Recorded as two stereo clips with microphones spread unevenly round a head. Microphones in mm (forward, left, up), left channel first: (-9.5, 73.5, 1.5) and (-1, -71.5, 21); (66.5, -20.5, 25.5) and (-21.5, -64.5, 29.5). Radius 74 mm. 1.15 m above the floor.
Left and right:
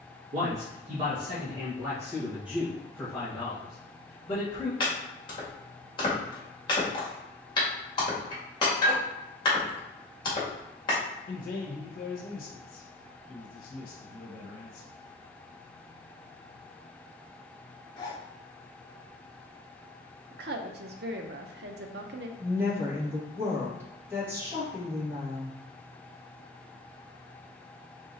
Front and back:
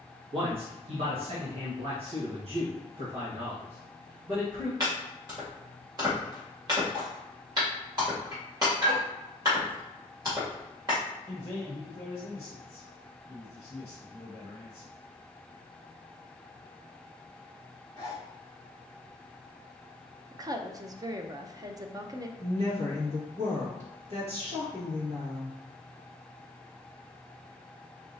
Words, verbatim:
Once, he bought a second-hand black suit of a Jew for five dollars. But it proved... In vain, he declared his innocence. He was dismissed with no better answer. The cut, which is very rough, heads a buccaneer... Never in the world. That's shockingly mild.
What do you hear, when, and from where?
0.3 s a man speaking: 130° right, 1.7 m; by 4.7 s 140° left, 1.7 m
4.8 s chopping: 150° left, 2 m
11.3 s a man speaking: 105° left, 1.1 m
18.0 s a zipper: 155° left, 1.3 m
20.3 s a woman speaking: 100° right, 0.7 m
22.4 s a woman speaking: 165° right, 2.5 m